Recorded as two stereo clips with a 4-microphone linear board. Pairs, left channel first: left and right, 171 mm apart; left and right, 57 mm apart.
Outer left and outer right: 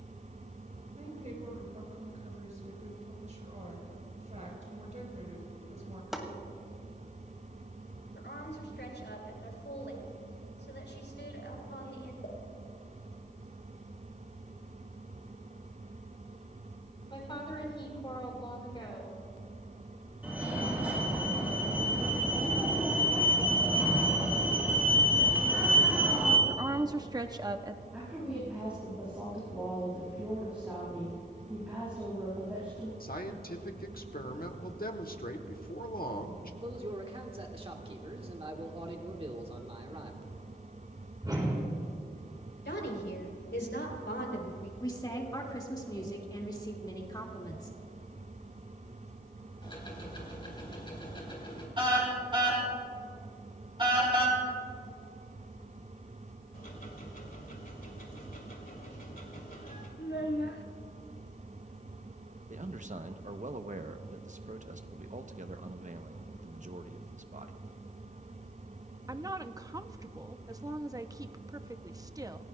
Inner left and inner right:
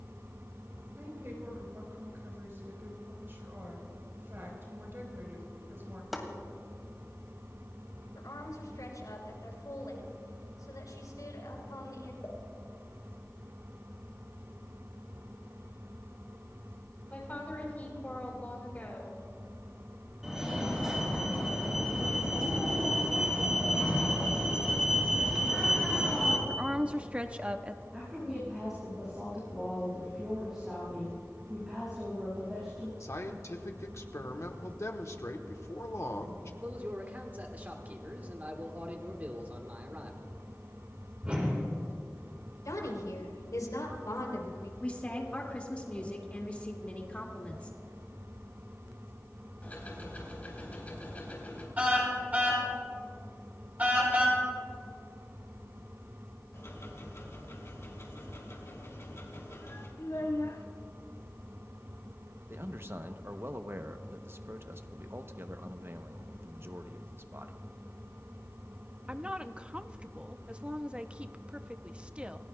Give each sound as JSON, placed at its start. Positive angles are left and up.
{"t": 0.9, "sound": "a woman speaking", "side_deg": -45, "distance_m": 4.5}
{"t": 6.1, "sound": "chopping", "side_deg": 0, "distance_m": 2.0}
{"t": 8.2, "sound": "a woman speaking", "side_deg": 80, "distance_m": 6.5}
{"t": 12.2, "sound": "a pop", "side_deg": 85, "distance_m": 3.5}
{"t": 17.1, "sound": "a woman speaking", "side_deg": 30, "distance_m": 4.5}
{"t": 20.2, "sound": "a fire alarm", "side_deg": -10, "distance_m": 3.5}
{"t": 26.5, "sound": "a woman speaking", "side_deg": -20, "distance_m": 0.6}
{"t": 27.9, "sound": "a woman speaking", "side_deg": -10, "distance_m": 6.5}
{"t": 33.0, "sound": "a man speaking", "side_deg": 55, "distance_m": 1.1}
{"t": 36.6, "sound": "a man speaking", "side_deg": -30, "distance_m": 1.4}
{"t": 41.2, "sound": "a whoosh", "side_deg": -20, "distance_m": 4.0}
{"t": 42.6, "sound": "a woman speaking", "side_deg": 85, "distance_m": 3.5}
{"t": 44.8, "sound": "a woman speaking", "side_deg": 25, "distance_m": 2.5}
{"t": 49.6, "sound": "ticking", "side_deg": 30, "distance_m": 4.0}
{"t": 51.8, "sound": "a car horn", "side_deg": -25, "distance_m": 5.0}
{"t": 56.5, "sound": "ticking", "side_deg": 55, "distance_m": 3.0}
{"t": 60.0, "sound": "a child speaking", "side_deg": 70, "distance_m": 1.6}
{"t": 62.5, "sound": "a man speaking", "side_deg": -45, "distance_m": 0.8}
{"t": 69.1, "sound": "a woman speaking", "side_deg": -20, "distance_m": 0.6}